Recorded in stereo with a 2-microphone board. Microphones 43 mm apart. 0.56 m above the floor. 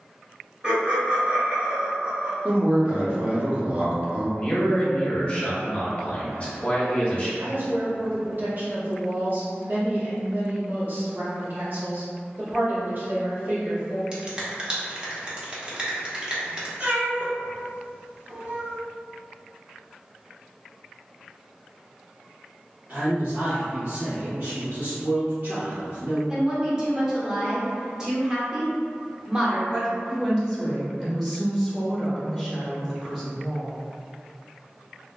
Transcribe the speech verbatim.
Don't worry about it. Five o'clock. Mirror in mirror shut the monoplane as quietly as a sheep. Attic bore the protection of the walls, many and many moats surround the castles, the part in which they are figured for. And as I have been saying, she was a spoiled child with no... And one be too much alive? Too happy? Moderate. But he went his way and was soon swallowed up in the shadow of the prison wall.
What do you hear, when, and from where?
0.6 s laughter: 30° right (ahead or behind), 1.5 m; by 2.4 s 70° right (ahead or behind), 2 m
2.5 s a man speaking: 35° right (ahead or behind), 0.8 m
4.4 s a man speaking: 30° left (ahead or behind), 0.9 m
7.4 s a woman speaking: 50° right (ahead or behind), 1.3 m
14.1 s a finger snap: 20° right (ahead or behind), 0.7 m
16.8 s a cat meowing: 40° right (ahead or behind), 1.5 m
22.9 s a man speaking: 45° right (ahead or behind), 1.7 m
26.3 s a woman speaking: 15° right (ahead or behind), 1.0 m
29.7 s a woman speaking: centre (ahead or behind), 0.8 m